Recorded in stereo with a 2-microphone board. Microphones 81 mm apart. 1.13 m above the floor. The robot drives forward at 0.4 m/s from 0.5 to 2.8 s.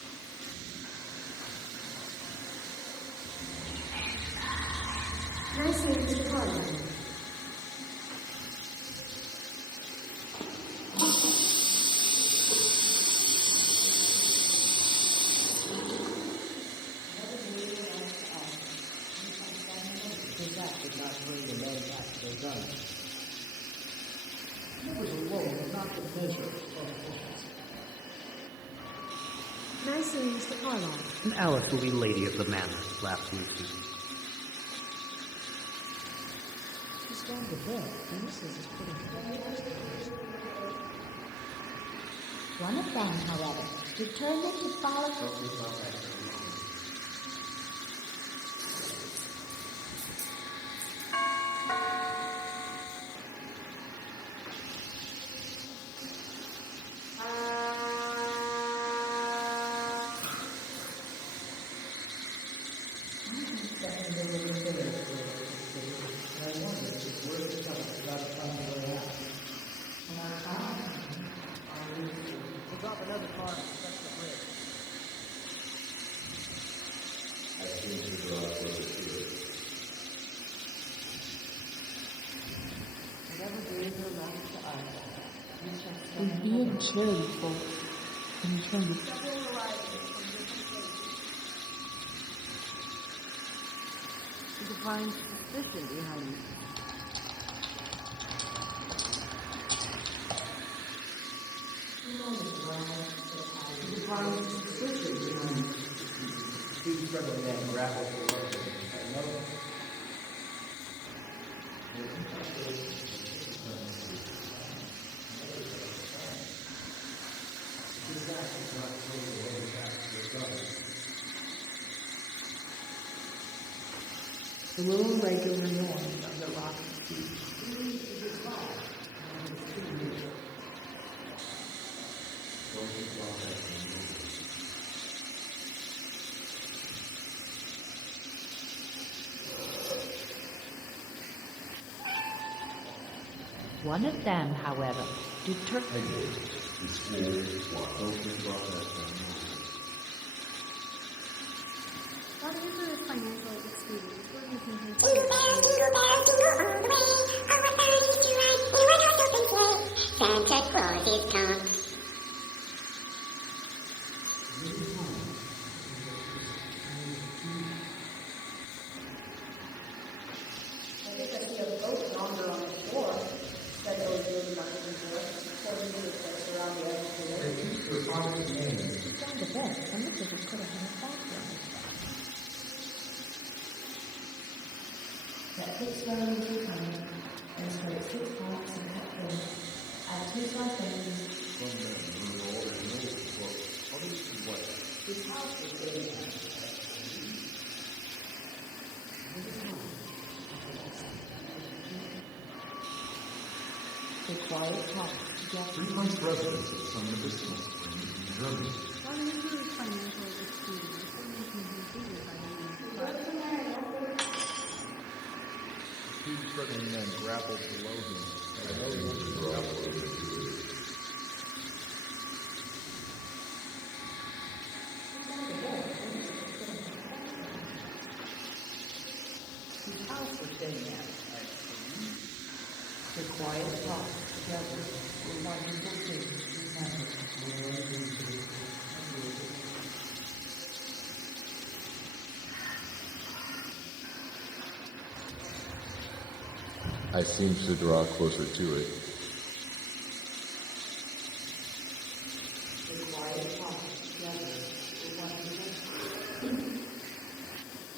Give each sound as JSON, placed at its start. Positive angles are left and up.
{"t": 3.2, "sound": "whispering", "side_deg": 25, "distance_m": 1.0}
{"t": 5.5, "sound": "a woman speaking", "side_deg": 0, "distance_m": 3.5}
{"t": 10.3, "sound": "a running tap", "side_deg": 75, "distance_m": 1.0}
{"t": 17.1, "sound": "a woman speaking", "side_deg": 55, "distance_m": 2.0}
{"t": 20.3, "sound": "a man speaking", "side_deg": -80, "distance_m": 0.9}
{"t": 24.8, "sound": "a man speaking", "side_deg": -85, "distance_m": 1.6}
{"t": 29.8, "sound": "a woman speaking", "side_deg": 40, "distance_m": 0.8}
{"t": 31.2, "sound": "a man speaking", "side_deg": -20, "distance_m": 0.6}
{"t": 37.1, "sound": "a woman speaking", "side_deg": 0, "distance_m": 0.9}
{"t": 39.1, "sound": "a woman speaking", "side_deg": 55, "distance_m": 6.5}
{"t": 42.6, "sound": "a woman speaking", "side_deg": 80, "distance_m": 1.0}
{"t": 45.2, "sound": "a man speaking", "side_deg": 55, "distance_m": 2.5}
{"t": 48.6, "sound": "scissors", "side_deg": 55, "distance_m": 3.5}
{"t": 51.1, "sound": "a doorbell", "side_deg": 35, "distance_m": 0.8}
{"t": 57.2, "sound": "a trumpet", "side_deg": 85, "distance_m": 6.0}
{"t": 60.1, "sound": "chewing", "side_deg": -65, "distance_m": 3.0}
{"t": 63.2, "sound": "a man speaking", "side_deg": 60, "distance_m": 1.9}
{"t": 70.1, "sound": "a woman speaking", "side_deg": 75, "distance_m": 3.5}
{"t": 72.7, "sound": "a man speaking", "side_deg": 45, "distance_m": 0.8}
{"t": 77.6, "sound": "a man speaking", "side_deg": -85, "distance_m": 3.0}
{"t": 83.3, "sound": "a woman speaking", "side_deg": 55, "distance_m": 1.2}
{"t": 86.2, "sound": "a woman speaking", "side_deg": 65, "distance_m": 0.8}
{"t": 89.1, "sound": "a woman speaking", "side_deg": -15, "distance_m": 1.9}
{"t": 94.6, "sound": "a woman speaking", "side_deg": 20, "distance_m": 0.6}
{"t": 96.8, "sound": "typing on a keyboard", "side_deg": -60, "distance_m": 1.1}
{"t": 102.0, "sound": "a woman speaking", "side_deg": 55, "distance_m": 3.5}
{"t": 103.8, "sound": "a woman speaking", "side_deg": -25, "distance_m": 2.0}
{"t": 106.7, "sound": "a man speaking", "side_deg": -20, "distance_m": 2.5}
{"t": 108.3, "sound": "crumpling", "side_deg": -5, "distance_m": 0.6}
{"t": 111.9, "sound": "a man speaking", "side_deg": 65, "distance_m": 4.5}
{"t": 118.0, "sound": "a man speaking", "side_deg": 40, "distance_m": 2.5}
{"t": 124.8, "sound": "a woman speaking", "side_deg": 25, "distance_m": 1.3}
{"t": 127.4, "sound": "a man speaking", "side_deg": 45, "distance_m": 6.5}
{"t": 132.7, "sound": "a man speaking", "side_deg": 45, "distance_m": 6.0}
{"t": 139.4, "sound": "breathing", "side_deg": -45, "distance_m": 3.5}
{"t": 142.0, "sound": "a cat meowing", "side_deg": -65, "distance_m": 1.2}
{"t": 143.8, "sound": "a woman speaking", "side_deg": -10, "distance_m": 0.7}
{"t": 145.9, "sound": "a man speaking", "side_deg": -55, "distance_m": 1.7}
{"t": 148.0, "sound": "a man speaking", "side_deg": 70, "distance_m": 1.3}
{"t": 152.4, "sound": "a woman speaking", "side_deg": 25, "distance_m": 0.9}
{"t": 155.0, "sound": "singing", "side_deg": 15, "distance_m": 0.8}
{"t": 161.7, "sound": "dishes clattering", "side_deg": 15, "distance_m": 1.0}
{"t": 164.5, "sound": "a man speaking", "side_deg": -25, "distance_m": 3.5}
{"t": 171.1, "sound": "a woman speaking", "side_deg": -70, "distance_m": 2.5}
{"t": 177.3, "sound": "a man speaking", "side_deg": 30, "distance_m": 5.0}
{"t": 179.1, "sound": "a woman speaking", "side_deg": 15, "distance_m": 1.1}
{"t": 185.6, "sound": "a woman speaking", "side_deg": 70, "distance_m": 6.5}
{"t": 191.6, "sound": "a man speaking", "side_deg": -45, "distance_m": 1.3}
{"t": 195.1, "sound": "a man speaking", "side_deg": 75, "distance_m": 3.5}
{"t": 199.2, "sound": "a man speaking", "side_deg": -10, "distance_m": 3.0}
{"t": 204.3, "sound": "a woman speaking", "side_deg": 75, "distance_m": 1.1}
{"t": 205.8, "sound": "a man speaking", "side_deg": -45, "distance_m": 1.7}
{"t": 209.0, "sound": "a woman speaking", "side_deg": -10, "distance_m": 0.8}
{"t": 212.8, "sound": "a woman speaking", "side_deg": -40, "distance_m": 3.5}
{"t": 214.2, "sound": "cutlery clinking", "side_deg": -10, "distance_m": 0.9}
{"t": 216.1, "sound": "a man speaking", "side_deg": -15, "distance_m": 0.9}
{"t": 218.6, "sound": "a man speaking", "side_deg": -20, "distance_m": 4.5}
{"t": 225.1, "sound": "a woman speaking", "side_deg": 15, "distance_m": 4.0}
{"t": 229.9, "sound": "a man speaking", "side_deg": 25, "distance_m": 1.6}
{"t": 233.2, "sound": "a woman speaking", "side_deg": -25, "distance_m": 1.8}
{"t": 237.3, "sound": "a man speaking", "side_deg": 80, "distance_m": 6.0}
{"t": 242.4, "sound": "a bird", "side_deg": 60, "distance_m": 1.7}
{"t": 245.1, "sound": "whispering", "side_deg": -70, "distance_m": 4.0}
{"t": 247.1, "sound": "a man speaking", "side_deg": -65, "distance_m": 0.5}
{"t": 252.9, "sound": "a woman speaking", "side_deg": -15, "distance_m": 4.5}
{"t": 255.8, "sound": "laughter", "side_deg": 65, "distance_m": 4.0}